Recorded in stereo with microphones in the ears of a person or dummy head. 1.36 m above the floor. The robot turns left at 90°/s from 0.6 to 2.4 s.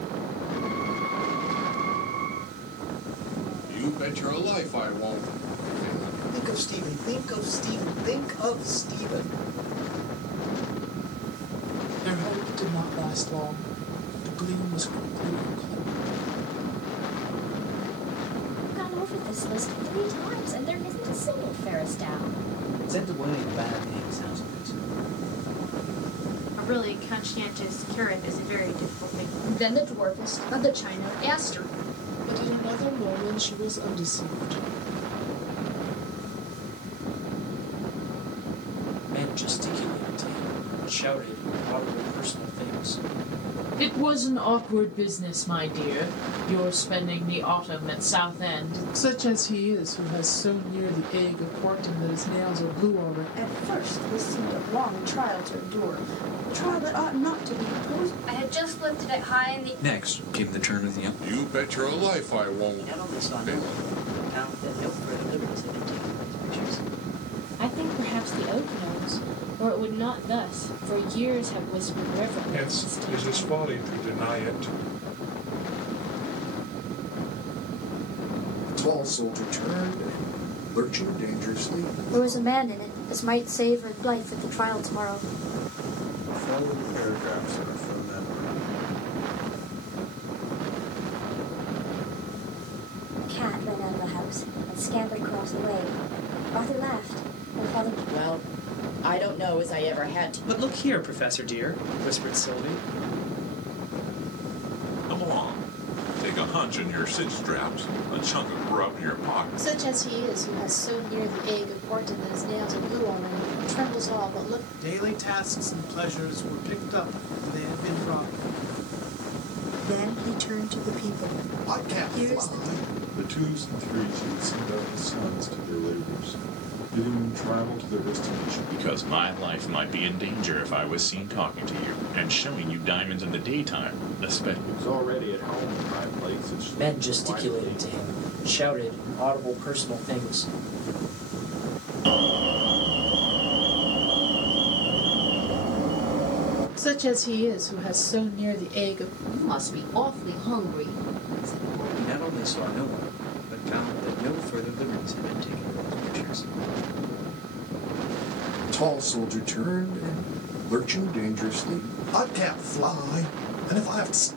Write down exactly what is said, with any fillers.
You bet your life I won't. Think of Stephen, think of Stephen, think of Stephen. Their hope did not last long. The gloom was quickly uncloaked. I've gone over this list three times, and there isn't a single Ferris down. Sent away bad things, sounds of it. A really conscientious curate is a very difficult thing. Then the dwarfess of the China asked her. But in another moment she was undeceived. Men gesticulated to him and shouted probably personal things. It was an awkward business, my dear. You're spending the autumn at Southend. Such as he is, who has so near the egg of courting that his nails are blue already. At first, this seemed a long trial to endure. A trial that ought not to be imposed. I had just lifted it high in the... Next came the turn of the young... You bet your life I won't. Not only saw no one, now that no further liberties had been taken with pictures. I think perhaps the oak knows, or it would not thus, for years have whispered reverently. Hence, it is folly to deny it. The tall soldier turned, lurching dangerously. There was a man in it, as might save her life at the trial tomorrow. Follow the paragraphs that are from that room. A cat ran out of the house and scampered across the way. Arthur laughed, and Father... Well, I don't know as I ever had to. But look here, Professor dear, whispered Sylvie. Come along. Take a hunch in your cinch straps, a chunk of grub in your pocket. Such as he is, who has so near the egg of Porton that his nails are blue already, trembles all, but look... Daily tasks and pleasures were picked up, and they had been brought. Then he turned to the people. I can't Here's fly. The twos and threes who would send out his sons to their labors, bidding them travel to their destination. Because my life might be in danger if I was seen talking to you and showing you diamonds in the daytime, especially. He was already at home in my place. Men gesticulated to him, shouted audible personal things. Such as he is, who has so near the egg of... You must be awfully hungry. He not only saw no one, but found that no further liberties had been taken with the pictures. The tall soldier turned and, lurching dangerously, I can't fly, and if I have to...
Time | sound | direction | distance
3.7 | a man speaking | 40° left (ahead or behind) | 1.0 m
6.3 | a man speaking | 20° left (ahead or behind) | 1.3 m
12.0 | a woman speaking | centre (ahead or behind) | 1.6 m
18.8 | a woman speaking | 5° left (ahead or behind) | 1.7 m
22.9 | a man speaking | 10° left (ahead or behind) | 0.7 m
26.6 | a woman speaking | 70° left (ahead or behind) | 0.9 m
29.5 | a woman speaking | 25° left (ahead or behind) | 1.3 m
32.3 | a woman speaking | 30° right (ahead or behind) | 1.2 m
39.1 | a man speaking | 50° left (ahead or behind) | 1.2 m
43.8 | a woman speaking | 15° left (ahead or behind) | 0.7 m
49.0 | a woman speaking | 80° left | 0.5 m
53.4 | a woman speaking | 15° left (ahead or behind) | 1.2 m
58.3 | a woman speaking | 5° right (ahead or behind) | 2 m
59.8 | a man speaking | 70° left (ahead or behind) | 0.6 m
61.2 | a man speaking | 55° right (ahead or behind) | 0.7 m
62.8 | a man speaking | 35° right (ahead or behind) | 1.8 m
67.6 | a woman speaking | 25° right (ahead or behind) | 0.5 m
72.5 | a man speaking | 5° left (ahead or behind) | 1.5 m
78.7 | a man speaking | 55° left (ahead or behind) | 1.0 m
82.1 | a woman speaking | 20° left (ahead or behind) | 0.5 m
86.3 | a man speaking | 50° left (ahead or behind) | 0.6 m
93.2 | a woman speaking | 15° right (ahead or behind) | 2 m
98.1 | a woman speaking | 40° left (ahead or behind) | 0.6 m
100.5 | a man speaking | 45° left (ahead or behind) | 0.6 m
105.1 | a man speaking | 70° left (ahead or behind) | 0.8 m
109.6 | a woman speaking | 20° right (ahead or behind) | 1.6 m
114.7 | a man speaking | 65° left (ahead or behind) | 0.8 m
119.8 | a woman speaking | 55° right (ahead or behind) | 0.8 m
121.7 | a man speaking | 25° right (ahead or behind) | 1.1 m
123.2 | a man speaking | 45° right (ahead or behind) | 1.6 m
128.7 | a man speaking | 30° right (ahead or behind) | 0.6 m
134.7 | a man speaking | 15° right (ahead or behind) | 0.8 m
136.8 | a man speaking | 10° right (ahead or behind) | 1.8 m
142.1 | an alarm | 50° right (ahead or behind) | 1.5 m
146.8 | a woman speaking | 10° left (ahead or behind) | 0.9 m
149.3 | a woman speaking | 20° right (ahead or behind) | 1.2 m
152.0 | a man speaking | 50° left (ahead or behind) | 1.1 m
158.6 | a man speaking | 5° left (ahead or behind) | 1.7 m
162.1 | a man speaking | 70° left (ahead or behind) | 0.7 m